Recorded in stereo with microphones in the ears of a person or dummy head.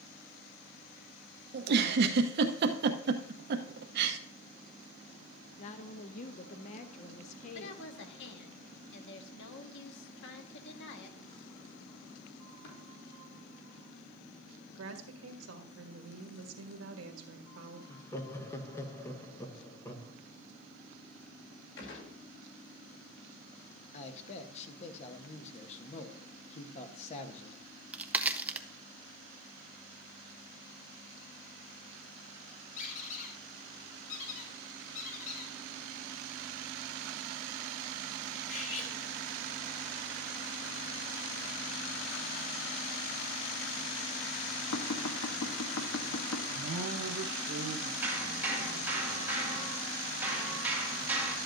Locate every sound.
1.5 s a giggle: 65° right (ahead or behind), 0.8 m
5.6 s a woman speaking: 40° left (ahead or behind), 0.6 m
7.5 s a woman speaking: 65° left (ahead or behind), 1.3 m
12.6 s tapping: 65° left (ahead or behind), 6.5 m
14.7 s a woman speaking: 90° right, 1.3 m
17.9 s laughter: 20° left (ahead or behind), 1.1 m
21.8 s a gunshot: 65° left (ahead or behind), 2.5 m
23.9 s a man speaking: 40° left (ahead or behind), 1.0 m
27.6 s a crack: 10° right (ahead or behind), 0.6 m
32.8 s a squeak: 45° left (ahead or behind), 2.5 m
38.5 s cutlery clinking: 45° left (ahead or behind), 3 m
44.7 s tapping: 70° left (ahead or behind), 1.0 m
46.5 s a woman speaking: 65° right (ahead or behind), 0.8 m
48.0 s hammering: 10° right (ahead or behind), 1.9 m